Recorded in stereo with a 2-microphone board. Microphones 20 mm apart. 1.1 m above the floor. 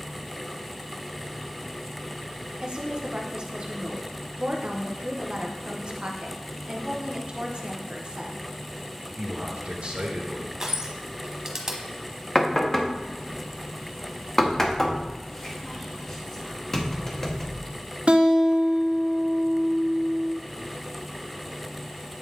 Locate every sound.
2.6 s a woman speaking: 45° right (ahead or behind), 0.9 m
9.2 s a man speaking: 65° right (ahead or behind), 1.5 m
10.6 s crushing: 25° right (ahead or behind), 1.0 m
12.3 s knocking: 20° left (ahead or behind), 0.9 m
18.1 s a guitar: 70° right (ahead or behind), 1.2 m